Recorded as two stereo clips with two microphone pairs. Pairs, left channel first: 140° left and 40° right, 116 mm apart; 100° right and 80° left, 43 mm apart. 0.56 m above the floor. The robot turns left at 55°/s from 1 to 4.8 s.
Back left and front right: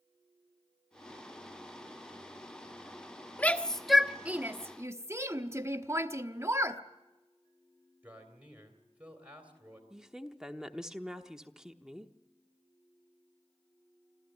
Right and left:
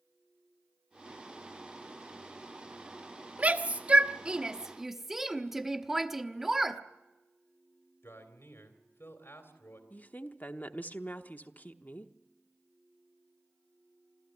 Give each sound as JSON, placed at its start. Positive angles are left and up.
{"t": 3.4, "sound": "a shout", "azimuth_deg": 80, "distance_m": 1.0}
{"t": 8.0, "sound": "a man speaking", "azimuth_deg": -115, "distance_m": 3.5}
{"t": 9.9, "sound": "a woman speaking", "azimuth_deg": -125, "distance_m": 0.9}